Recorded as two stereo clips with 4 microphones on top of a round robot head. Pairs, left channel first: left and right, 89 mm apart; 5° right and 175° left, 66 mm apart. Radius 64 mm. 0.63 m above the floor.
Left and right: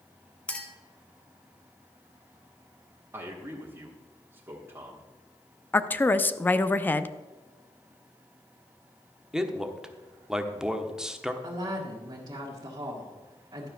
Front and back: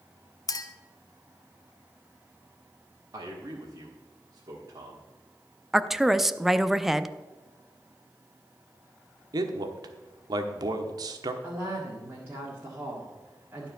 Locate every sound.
0.5 s a clink: 10° left, 1.1 m
3.1 s a man speaking: 150° right, 1.4 m
5.7 s a woman speaking: 95° left, 0.5 m
9.3 s a man speaking: 175° right, 1.2 m
11.4 s a woman speaking: 115° right, 1.8 m